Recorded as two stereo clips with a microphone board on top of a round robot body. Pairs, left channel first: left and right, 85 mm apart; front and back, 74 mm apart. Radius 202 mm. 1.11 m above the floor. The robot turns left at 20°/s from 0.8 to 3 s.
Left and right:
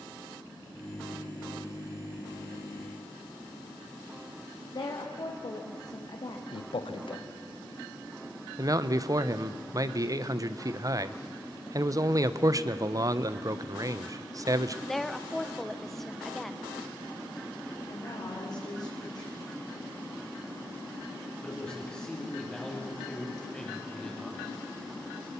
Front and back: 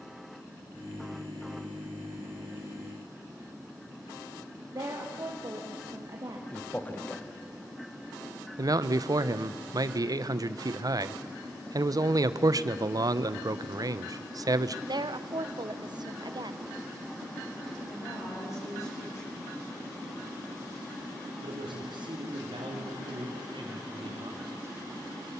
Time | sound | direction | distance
4.7 | a woman speaking | 130° left | 1.8 m
6.5 | a man speaking | 70° left | 1.2 m
8.6 | a man speaking | 140° right | 0.7 m
14.9 | a woman speaking | 175° left | 1.2 m
17.9 | a woman speaking | 50° left | 4 m
21.4 | a man speaking | 170° left | 3 m